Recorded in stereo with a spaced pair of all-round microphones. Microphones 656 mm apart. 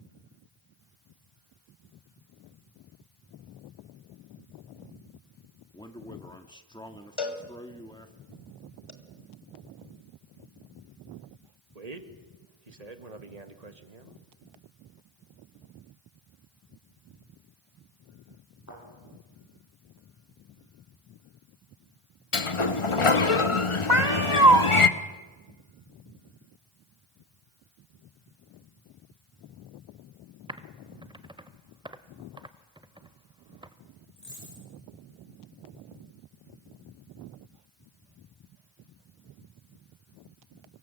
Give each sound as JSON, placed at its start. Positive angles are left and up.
{"t": 5.7, "sound": "a man speaking", "side_deg": 5, "distance_m": 1.7}
{"t": 7.2, "sound": "a cowbell", "side_deg": 45, "distance_m": 2.0}
{"t": 11.8, "sound": "a man speaking", "side_deg": -75, "distance_m": 1.7}
{"t": 18.7, "sound": "a thud", "side_deg": 25, "distance_m": 8.5}
{"t": 22.3, "sound": "a sliding door", "side_deg": 50, "distance_m": 1.1}
{"t": 23.9, "sound": "a cat meowing", "side_deg": -40, "distance_m": 1.4}
{"t": 30.5, "sound": "typing on a keyboard", "side_deg": -5, "distance_m": 0.9}
{"t": 34.2, "sound": "a dropped coin", "side_deg": 70, "distance_m": 7.5}